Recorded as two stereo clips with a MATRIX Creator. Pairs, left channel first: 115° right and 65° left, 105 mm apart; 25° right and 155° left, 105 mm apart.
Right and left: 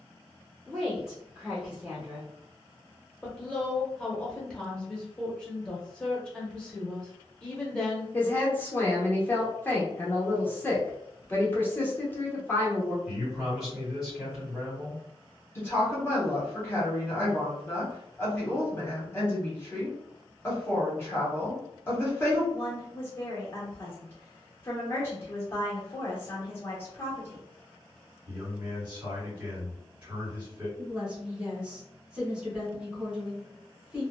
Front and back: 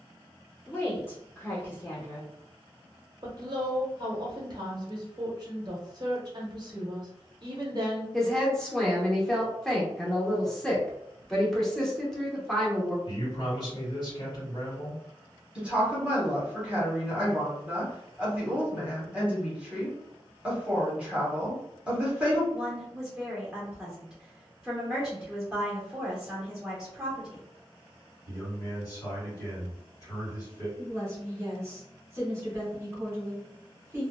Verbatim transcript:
"Wait," cried Cassandra. But lo! how oftentimes misfortune doth search and pursue us, even then His head swam and he felt faint and a little sick, but he persisted through the final word. "Do you promise me this, Captain Bramble?" "To talk of my love for Katerina Ivanovna, of the old man and Dmítri, of foreign travel, of the fatal—" One was very unpleasant, from a merchant who was buying a forest on his wife's property. The young man sighed again, turned his face. "Bless me, yes," said Mister Bethany cordially. "Think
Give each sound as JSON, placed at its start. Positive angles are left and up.
{"t": 0.7, "sound": "a woman speaking", "azimuth_deg": -5, "distance_m": 1.3}
{"t": 3.2, "sound": "a woman speaking", "azimuth_deg": 170, "distance_m": 1.0}
{"t": 8.1, "sound": "a woman speaking", "azimuth_deg": -100, "distance_m": 0.8}
{"t": 13.1, "sound": "a man speaking", "azimuth_deg": -15, "distance_m": 1.8}
{"t": 15.6, "sound": "a woman speaking", "azimuth_deg": -140, "distance_m": 1.2}
{"t": 22.5, "sound": "a woman speaking", "azimuth_deg": -115, "distance_m": 0.8}
{"t": 28.3, "sound": "a man speaking", "azimuth_deg": 0, "distance_m": 1.7}
{"t": 30.8, "sound": "a woman speaking", "azimuth_deg": 135, "distance_m": 1.2}